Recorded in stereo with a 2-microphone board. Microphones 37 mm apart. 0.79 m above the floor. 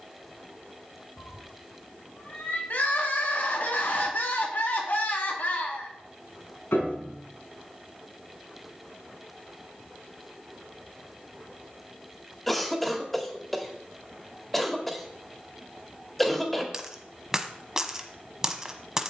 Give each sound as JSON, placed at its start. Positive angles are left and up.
{"t": 1.2, "sound": "a cat meowing", "side_deg": 50, "distance_m": 2.0}
{"t": 2.7, "sound": "crying", "side_deg": 50, "distance_m": 1.5}
{"t": 6.7, "sound": "a piano", "side_deg": 85, "distance_m": 4.5}
{"t": 12.5, "sound": "a cough", "side_deg": 5, "distance_m": 1.8}
{"t": 16.7, "sound": "a dropped coin", "side_deg": -10, "distance_m": 1.0}